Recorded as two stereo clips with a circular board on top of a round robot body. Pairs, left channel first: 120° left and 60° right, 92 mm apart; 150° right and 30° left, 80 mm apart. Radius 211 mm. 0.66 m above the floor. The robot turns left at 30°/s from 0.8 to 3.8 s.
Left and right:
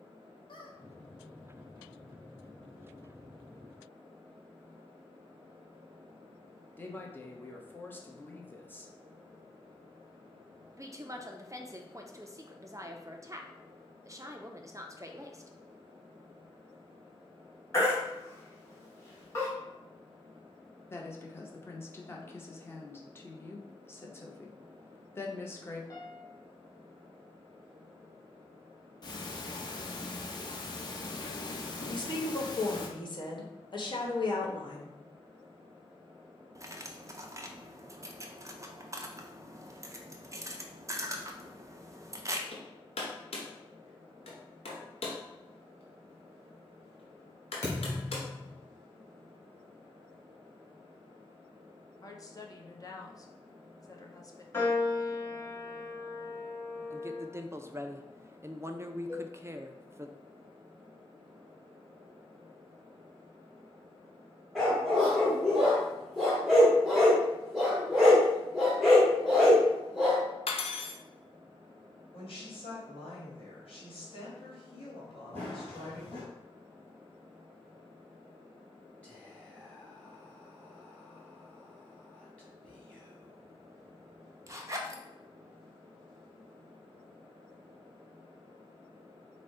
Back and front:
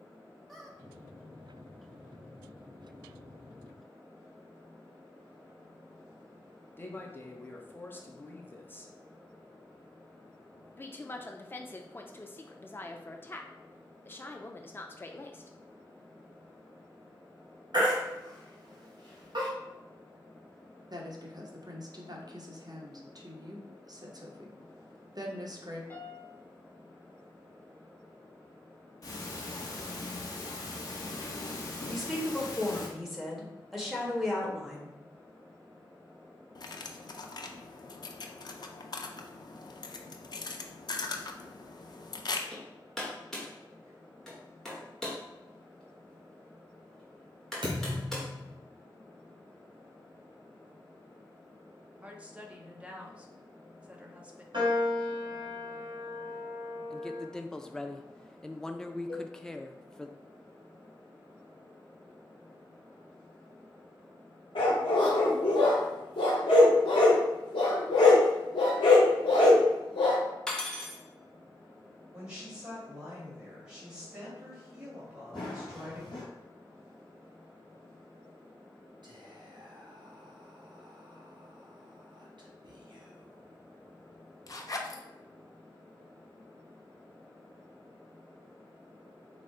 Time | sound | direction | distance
0.5 | a squeak | 120° left | 0.9 m
6.8 | a man speaking | 170° left | 1.0 m
10.8 | a woman speaking | 100° right | 0.6 m
17.7 | a baby crying | 60° left | 1.5 m
20.9 | a woman speaking | 60° left | 1.0 m
25.9 | a piano | 155° left | 1.4 m
29.0 | ticking | 165° left | 0.8 m
31.9 | a woman speaking | 115° left | 1.4 m
36.5 | cutlery clinking | 115° right | 0.5 m
42.5 | hammering | 125° left | 1.0 m
47.6 | a thud | 60° left | 1.5 m
52.0 | a woman speaking | 100° left | 0.9 m
54.5 | a piano | 55° left | 1.5 m
56.9 | a man speaking | 75° right | 0.6 m
59.1 | a cowbell | 165° right | 0.8 m
64.5 | a dog barking | 150° right | 0.6 m
70.5 | cutlery clinking | 125° left | 0.6 m
72.1 | a woman speaking | 90° left | 1.6 m
75.3 | running footsteps | 165° right | 1.5 m
79.0 | whispering | 45° left | 2 m
84.5 | a zipper | 115° right | 0.8 m